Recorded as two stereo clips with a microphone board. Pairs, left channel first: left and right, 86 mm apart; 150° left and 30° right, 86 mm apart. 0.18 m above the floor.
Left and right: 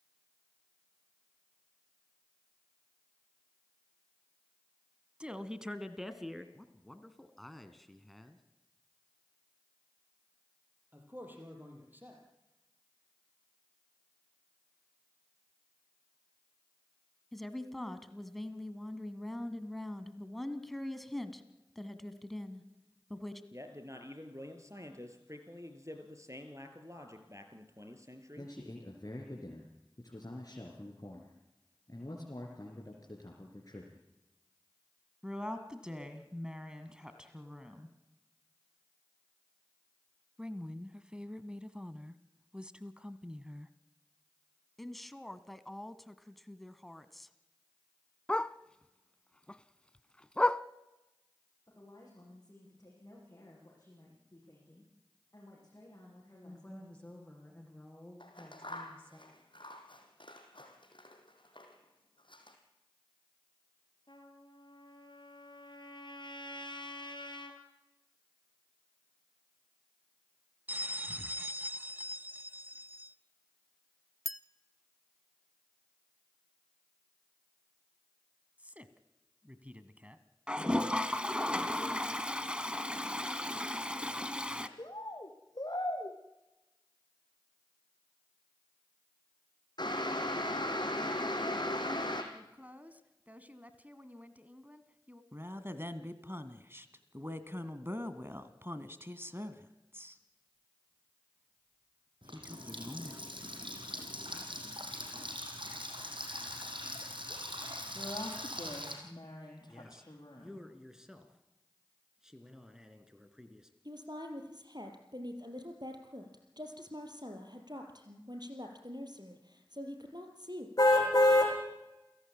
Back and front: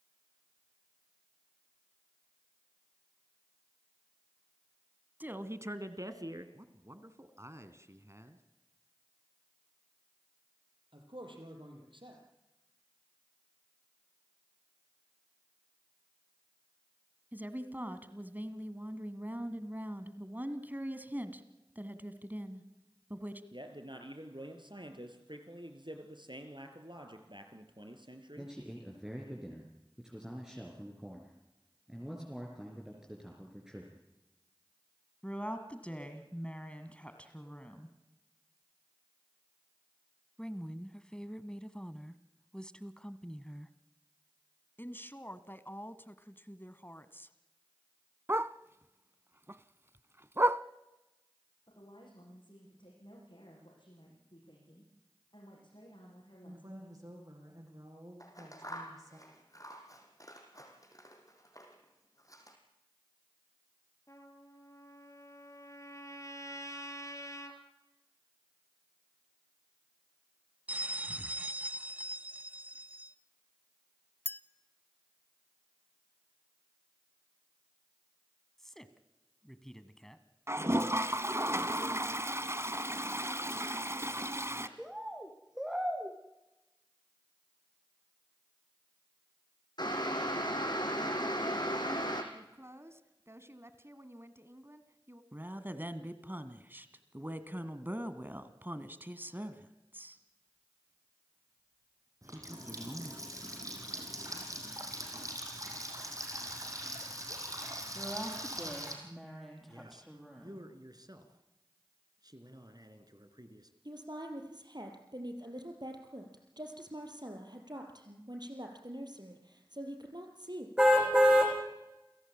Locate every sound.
5.2 s a man speaking: 35° right, 1.3 m; by 6.4 s 5° right, 2 m
6.5 s a man speaking: straight ahead, 1.9 m
10.9 s a man speaking: 25° right, 5 m
17.3 s a woman speaking: 5° left, 1.7 m
23.5 s a man speaking: 40° right, 3.5 m
28.4 s a man speaking: 55° left, 3.5 m
35.2 s a woman speaking: 155° right, 1.7 m
40.4 s a woman speaking: 150° right, 1.0 m
44.8 s a woman speaking: 175° left, 1.1 m
48.3 s a dog barking: 15° left, 0.6 m
51.7 s a woman speaking: 140° left, 9.5 m
56.5 s a woman speaking: 15° left, 10 m
58.2 s scissors: 100° left, 3.5 m
64.1 s a trumpet: 100° left, 3 m
70.7 s a bell: 65° right, 0.6 m
74.2 s a clink: 175° right, 0.7 m
78.6 s a man speaking: 130° right, 1.5 m
80.5 s a toilet flushing: 20° right, 1.3 m
84.8 s a bird: 55° left, 4 m
89.8 s boiling: 120° left, 3.5 m
92.3 s a woman speaking: 40° right, 1.6 m
95.3 s a woman speaking: 70° right, 1.6 m
102.2 s a running tap: 80° right, 5 m
108.0 s a woman speaking: 60° left, 5.5 m
109.7 s a man speaking: 10° right, 3 m
113.8 s a woman speaking: 60° right, 4.5 m
120.8 s a car horn: 50° left, 5.5 m